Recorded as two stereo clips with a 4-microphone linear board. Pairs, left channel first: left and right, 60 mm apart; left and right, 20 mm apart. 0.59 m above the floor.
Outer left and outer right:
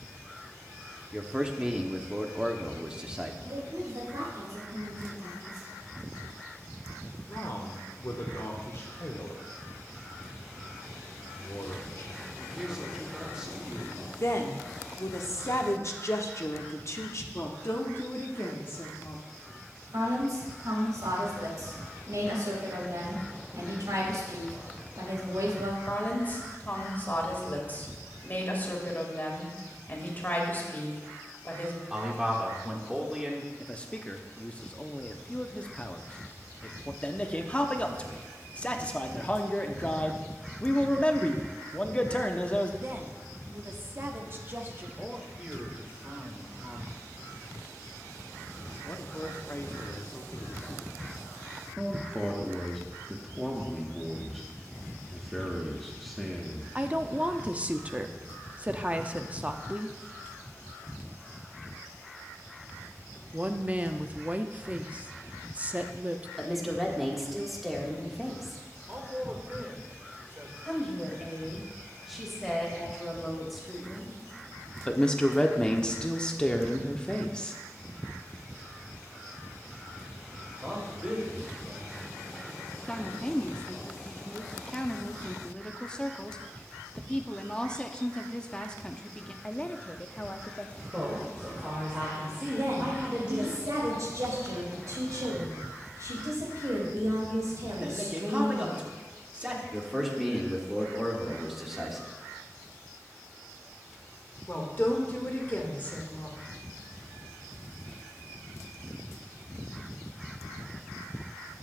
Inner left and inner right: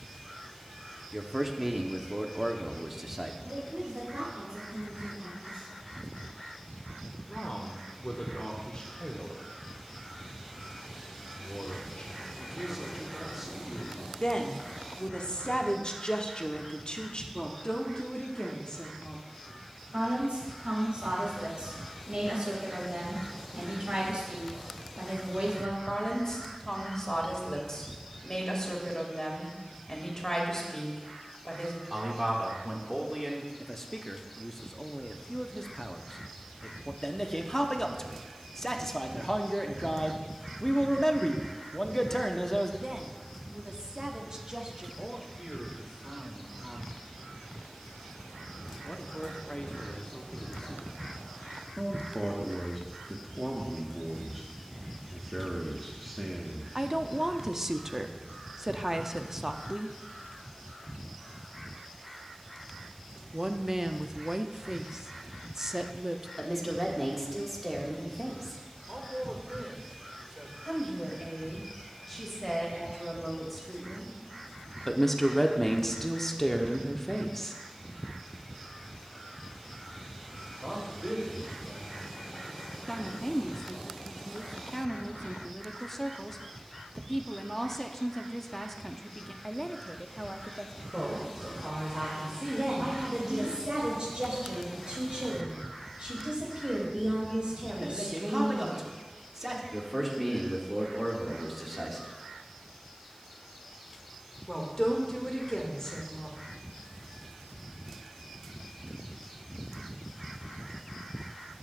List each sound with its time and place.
1.1 s a man speaking: 15° right (ahead or behind), 0.9 m
3.4 s a woman speaking: 70° right (ahead or behind), 3.5 m
7.3 s a man speaking: 50° left (ahead or behind), 1.4 m
12.3 s a man speaking: 10° right (ahead or behind), 1.9 m
14.2 s a woman speaking: 55° left (ahead or behind), 1.0 m
17.3 s a woman speaking: 45° left (ahead or behind), 1.1 m
19.9 s a woman speaking: 65° right (ahead or behind), 3.5 m
25.9 s a woman speaking: 30° left (ahead or behind), 2 m
31.9 s a man speaking: 10° right (ahead or behind), 1.7 m
33.6 s a man speaking: 20° left (ahead or behind), 0.7 m
37.0 s a man speaking: 20° left (ahead or behind), 0.9 m
42.8 s a woman speaking: 35° right (ahead or behind), 1.0 m
45.0 s a man speaking: 15° right (ahead or behind), 1.7 m
48.9 s a man speaking: 40° left (ahead or behind), 0.9 m
51.8 s a man speaking: 5° left (ahead or behind), 1.1 m
56.8 s a woman speaking: 20° right (ahead or behind), 0.6 m
63.3 s a woman speaking: 20° right (ahead or behind), 0.6 m
66.4 s a woman speaking: centre (ahead or behind), 1.6 m
68.9 s a man speaking: 35° right (ahead or behind), 2 m
70.7 s a woman speaking: centre (ahead or behind), 2.5 m
74.9 s a woman speaking: 15° left (ahead or behind), 0.9 m
80.6 s a man speaking: 15° right (ahead or behind), 2.5 m
82.9 s a woman speaking: 15° left (ahead or behind), 0.7 m
89.4 s a woman speaking: 20° left (ahead or behind), 0.6 m
90.9 s a woman speaking: 20° right (ahead or behind), 2 m
92.6 s a woman speaking: 65° right (ahead or behind), 4 m
97.8 s a man speaking: 25° right (ahead or behind), 1.8 m
99.7 s a man speaking: centre (ahead or behind), 1.7 m
104.5 s a woman speaking: 30° left (ahead or behind), 1.9 m